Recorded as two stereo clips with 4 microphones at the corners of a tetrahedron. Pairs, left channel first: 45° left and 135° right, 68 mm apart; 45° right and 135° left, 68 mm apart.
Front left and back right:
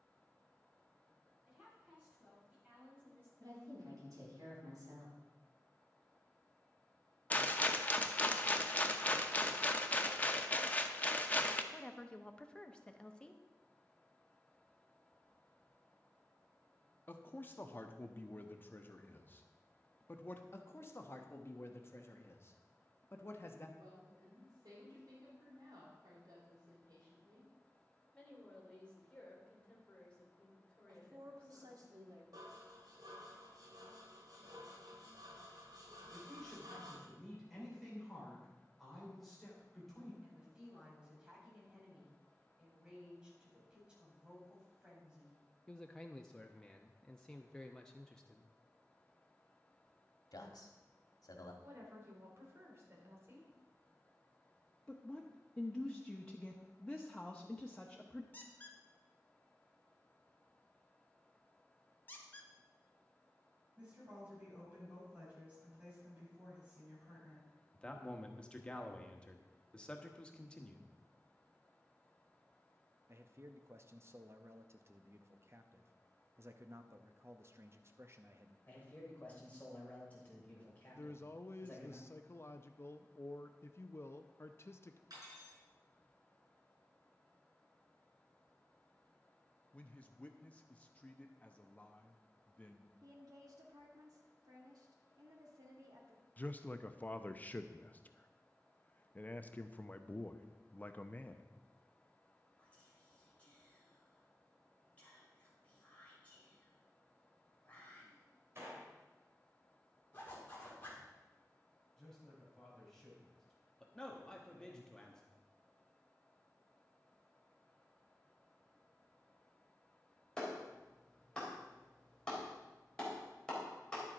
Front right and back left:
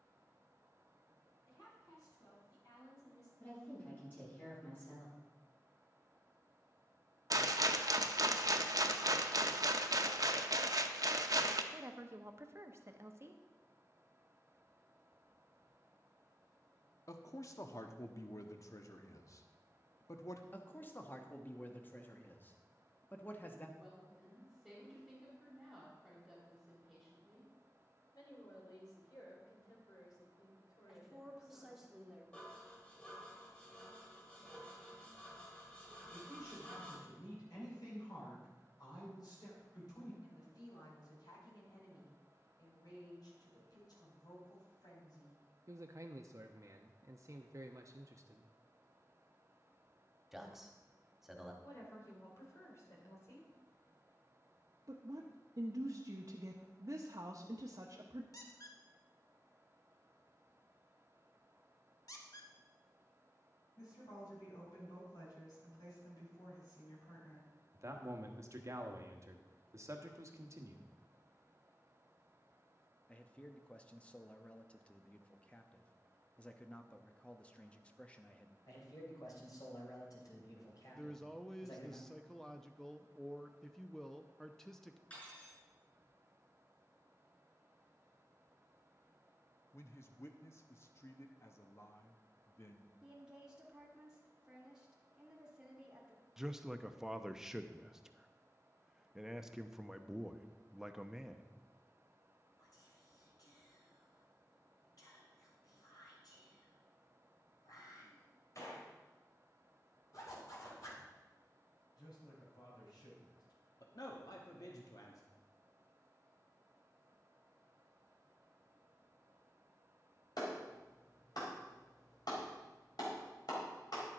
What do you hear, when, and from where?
1.5 s a woman speaking: 60° right, 6 m; by 3.3 s 75° right, 5.5 m
3.4 s a woman speaking: 105° right, 5 m
7.3 s a rattle: 110° left, 0.7 m
11.7 s a woman speaking: 115° left, 0.8 m
17.1 s a man speaking: 10° right, 0.9 m
20.5 s a man speaking: 10° left, 1.2 m
23.8 s a woman speaking: 130° right, 3 m
28.1 s a woman speaking: 25° right, 3 m
30.9 s a woman speaking: 140° right, 2 m
32.3 s dishes clattering: 115° right, 2.5 m
36.1 s a woman speaking: 45° right, 3.5 m
40.2 s a woman speaking: 60° right, 4 m
45.7 s a man speaking: 125° left, 0.6 m
50.3 s a man speaking: 50° left, 1.6 m
51.6 s a woman speaking: 85° right, 3 m
54.9 s a woman speaking: 125° left, 0.9 m
58.3 s a squeak: 15° right, 1.5 m
63.8 s a woman speaking: 65° right, 6 m
67.7 s a man speaking: 115° left, 1.2 m
73.1 s a man speaking: 110° right, 0.8 m
78.7 s a man speaking: 20° right, 3.5 m
81.0 s a man speaking: 35° left, 0.5 m
85.1 s cutlery clinking: 115° right, 6 m
89.7 s a man speaking: 15° right, 0.8 m
93.0 s a woman speaking: 145° right, 1.8 m
96.4 s a man speaking: 65° left, 0.6 m
102.6 s whispering: 25° right, 4 m
108.5 s a gunshot: 85° right, 3 m
110.1 s a zipper: 15° right, 3 m
112.0 s a man speaking: 35° right, 4 m
113.8 s a man speaking: 30° right, 1.1 m
120.4 s a clap: 30° right, 4 m